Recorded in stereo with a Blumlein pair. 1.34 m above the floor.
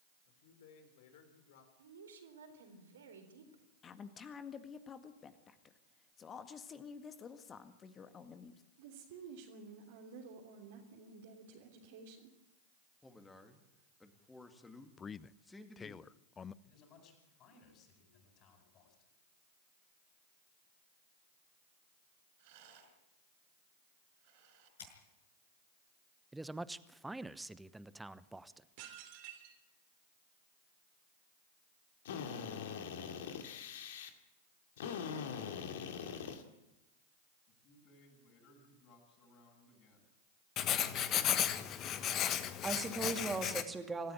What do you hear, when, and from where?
0.3 s a man speaking: 55° left, 4.5 m
1.8 s a woman speaking: 65° right, 4.5 m
3.8 s a woman speaking: 25° left, 1.7 m
8.8 s a woman speaking: 55° right, 3 m
13.0 s a man speaking: 10° left, 3 m
15.0 s a man speaking: 20° left, 0.6 m
16.6 s a man speaking: 35° left, 9.5 m
22.4 s a rattle: 50° right, 5 m
24.8 s scissors: 65° left, 6.5 m
26.3 s a man speaking: 5° right, 0.9 m
28.8 s dishes clattering: 45° right, 3 m
32.0 s a drill: 55° left, 2 m
37.5 s a man speaking: 40° left, 9.5 m
40.6 s writing: 30° left, 1.5 m
42.6 s a woman speaking: 10° right, 2.5 m